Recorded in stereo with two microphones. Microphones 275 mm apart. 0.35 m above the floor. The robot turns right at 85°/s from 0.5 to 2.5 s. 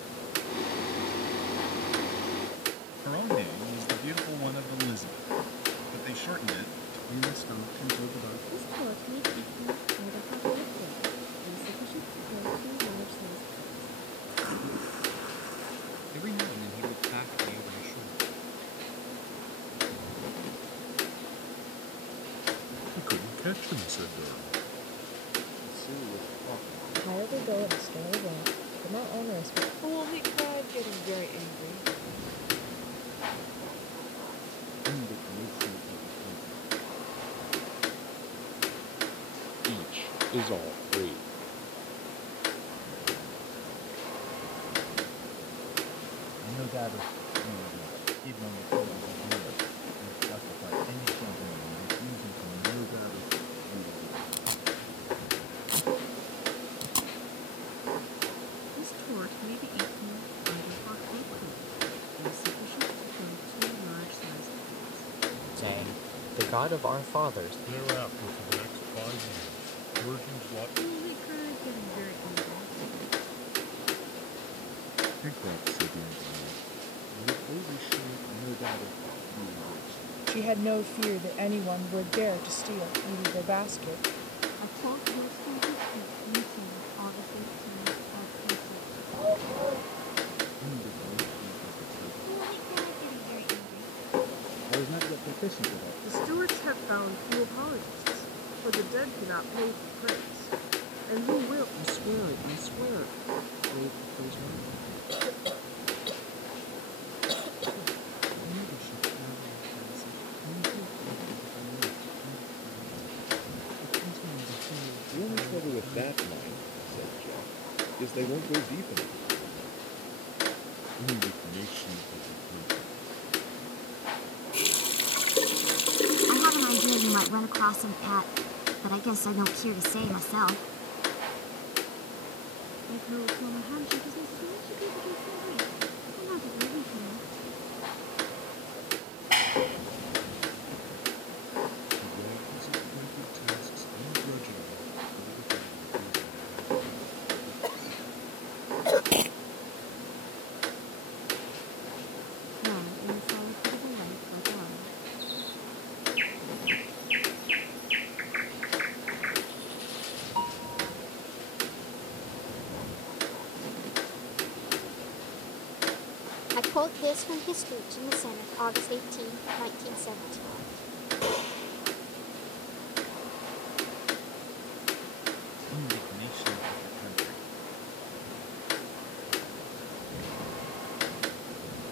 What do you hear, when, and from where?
3.0 s a man speaking: 45° right (ahead or behind)
7.1 s a man speaking: 55° left (ahead or behind)
8.5 s a woman speaking: 45° right (ahead or behind)
14.3 s a splash: 65° right (ahead or behind)
16.1 s a man speaking: 40° right (ahead or behind)
23.0 s a man speaking: 65° right (ahead or behind)
25.6 s a man speaking: 30° left (ahead or behind)
26.9 s a woman speaking: 25° right (ahead or behind)
29.8 s a woman speaking: 25° left (ahead or behind)
34.9 s a man speaking: 25° right (ahead or behind)
39.7 s a man speaking: 5° right (ahead or behind)
46.4 s a man speaking: 10° right (ahead or behind)
52.6 s a man speaking: 60° right (ahead or behind)
54.3 s tearing paper: 20° right (ahead or behind)
58.8 s a woman speaking: 75° right (ahead or behind)
65.6 s a man speaking: 20° right (ahead or behind)
67.7 s a man speaking: 10° left (ahead or behind)
70.8 s a woman speaking: 40° left (ahead or behind)
75.2 s a man speaking: 50° right (ahead or behind)
78.3 s a man speaking: 20° left (ahead or behind)
80.3 s a woman speaking: 30° right (ahead or behind)
84.6 s a woman speaking: 75° left (ahead or behind)
89.1 s a shout: 20° right (ahead or behind)
90.6 s a man speaking: 50° right (ahead or behind)
92.3 s a woman speaking: 80° left
94.7 s a man speaking: 35° left (ahead or behind)
96.0 s a woman speaking: 55° right (ahead or behind)
101.8 s a woman speaking: 70° right (ahead or behind)
105.1 s a cough: 20° right (ahead or behind)
108.4 s a woman speaking: 70° right (ahead or behind)
115.1 s a man speaking: 25° left (ahead or behind)
121.0 s a man speaking: 25° left (ahead or behind)
124.5 s a running tap: 20° left (ahead or behind)
126.3 s a woman speaking: 55° left (ahead or behind)
130.0 s a door slam: 30° right (ahead or behind)
132.9 s a woman speaking: 55° right (ahead or behind)
139.3 s a clap: 30° right (ahead or behind)
142.0 s a man speaking: 80° right
147.6 s a cough: 15° left (ahead or behind)
149.1 s crushing: 30° right (ahead or behind)
152.6 s a woman speaking: 80° right
155.2 s a bird: 5° right (ahead or behind)
160.3 s a piano: 80° left
166.6 s a woman speaking: 15° left (ahead or behind)
171.2 s a gunshot: 25° left (ahead or behind)
175.7 s a man speaking: 50° right (ahead or behind)